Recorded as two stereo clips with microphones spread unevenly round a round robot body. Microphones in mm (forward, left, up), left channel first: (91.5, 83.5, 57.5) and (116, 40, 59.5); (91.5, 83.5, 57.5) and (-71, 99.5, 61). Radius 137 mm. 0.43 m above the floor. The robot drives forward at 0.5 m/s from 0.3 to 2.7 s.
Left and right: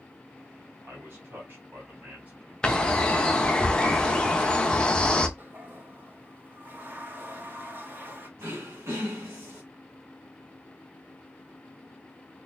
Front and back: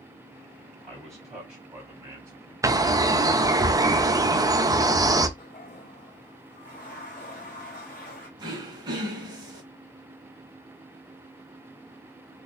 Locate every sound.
0.8 s a man speaking: 90° right, 1.6 m; by 2.5 s 125° right, 1.9 m
2.6 s a bird: 140° left, 0.8 m; by 5.3 s 145° left, 0.8 m
5.4 s a toilet flushing: 20° right, 2.0 m
8.4 s throat clearing: 115° right, 1.3 m